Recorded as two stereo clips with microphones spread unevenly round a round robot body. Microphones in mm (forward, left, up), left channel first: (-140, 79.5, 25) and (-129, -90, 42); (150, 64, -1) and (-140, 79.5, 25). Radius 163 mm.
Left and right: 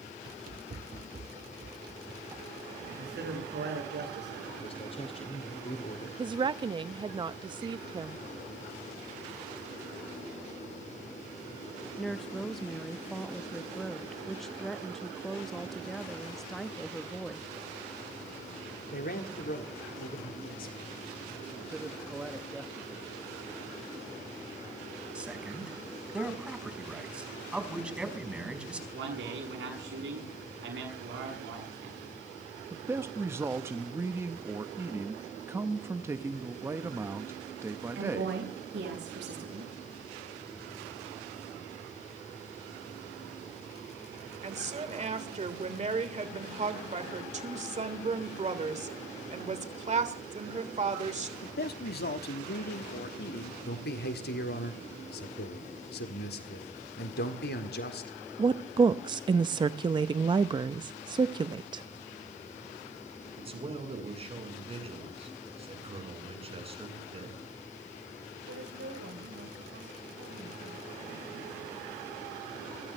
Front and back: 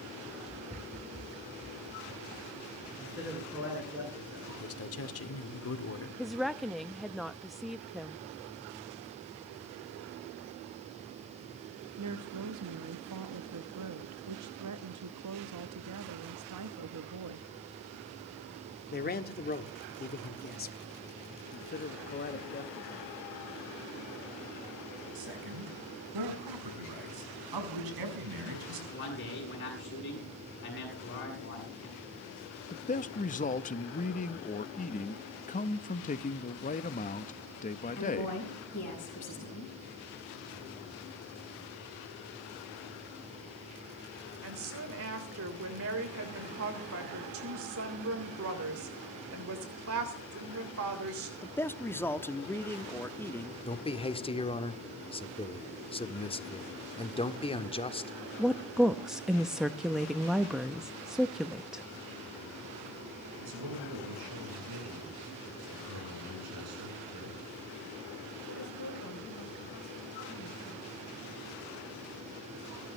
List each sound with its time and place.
0.2 s running footsteps: 90° right, 1.4 m; by 3.5 s 175° right, 2.5 m
2.8 s a man speaking: 100° right, 9 m
4.5 s a man speaking: 30° left, 2 m
6.2 s a woman speaking: 80° right, 0.5 m
12.0 s a woman speaking: straight behind, 1.0 m
18.9 s a man speaking: 50° left, 1.5 m
21.4 s a man speaking: 5° left, 1.0 m
25.1 s a man speaking: 170° right, 5 m
28.9 s a man speaking: 60° right, 7.5 m
32.7 s a man speaking: 15° right, 0.8 m
38.0 s a woman speaking: 70° right, 5.5 m
44.4 s a woman speaking: 135° right, 3.5 m
51.4 s a man speaking: 75° left, 1.1 m
53.7 s a man speaking: 65° left, 1.7 m
58.4 s a woman speaking: 85° right, 0.7 m
63.4 s a man speaking: 140° right, 9.5 m
68.5 s a woman speaking: 50° right, 3.5 m